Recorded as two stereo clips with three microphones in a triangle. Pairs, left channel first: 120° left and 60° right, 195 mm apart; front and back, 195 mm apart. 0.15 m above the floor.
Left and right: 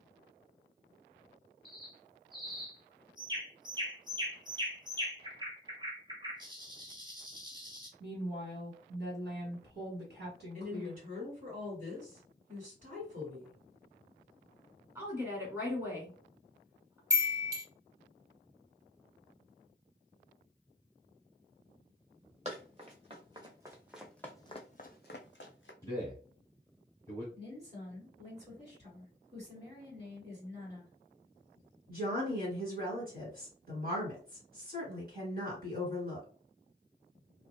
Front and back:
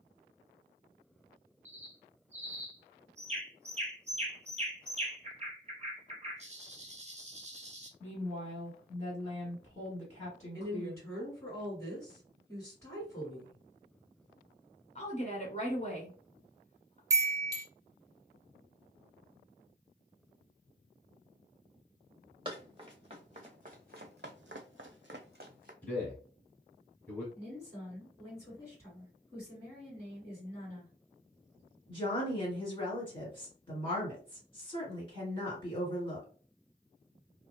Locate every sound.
1.6 s a bird: 130° right, 0.7 m
8.0 s a woman speaking: 55° right, 1.7 m
10.5 s a woman speaking: 65° right, 1.8 m
14.9 s a woman speaking: 10° left, 1.2 m
17.1 s a chime: 120° right, 0.9 m
22.4 s running footsteps: 115° right, 1.2 m; by 25.7 s 130° left, 0.7 m
25.8 s a man speaking: 75° left, 1.5 m
27.4 s a woman speaking: 65° right, 2.0 m
31.9 s a woman speaking: 55° right, 1.9 m